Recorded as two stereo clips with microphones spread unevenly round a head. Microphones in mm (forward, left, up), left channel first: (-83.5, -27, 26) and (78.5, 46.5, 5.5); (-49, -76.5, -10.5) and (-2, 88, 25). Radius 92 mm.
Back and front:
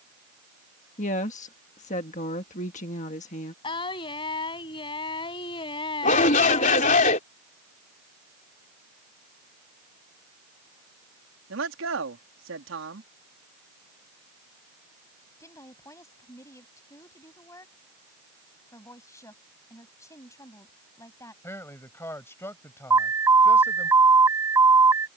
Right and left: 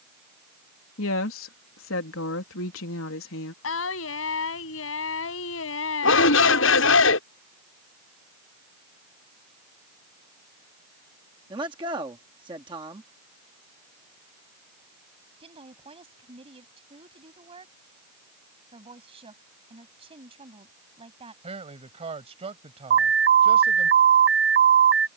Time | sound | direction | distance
1.0 | a woman speaking | 105° right | ?
3.6 | singing | 95° right | ?
6.0 | a shout | 105° right | ?
11.5 | a man speaking | 5° left | ?
15.4 | a woman speaking | 130° left | ?
21.4 | a man speaking | 130° left | ?
22.9 | an alarm | 95° left | ?